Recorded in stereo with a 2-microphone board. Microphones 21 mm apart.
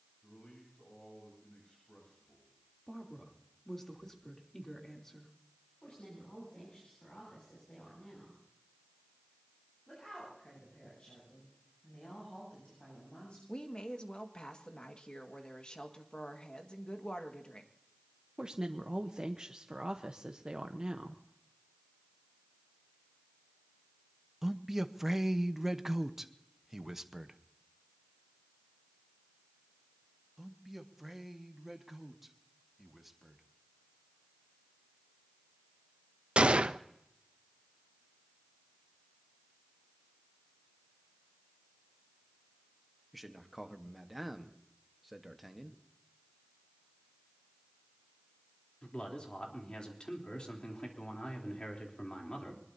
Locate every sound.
0.2 s a man speaking: 50° left (ahead or behind), 8.5 m
2.9 s a woman speaking: 20° left (ahead or behind), 3 m
5.8 s a woman speaking: 60° left (ahead or behind), 7 m
9.9 s a woman speaking: 65° left (ahead or behind), 9 m
13.5 s a woman speaking: 50° left (ahead or behind), 1.8 m
18.4 s a woman speaking: 40° right (ahead or behind), 0.9 m
24.4 s a man speaking: 15° right (ahead or behind), 0.9 m
30.4 s a man speaking: 10° right (ahead or behind), 1.7 m
36.4 s a gunshot: 70° right (ahead or behind), 0.6 m
43.1 s a man speaking: centre (ahead or behind), 1.3 m
48.8 s a man speaking: 50° left (ahead or behind), 3.5 m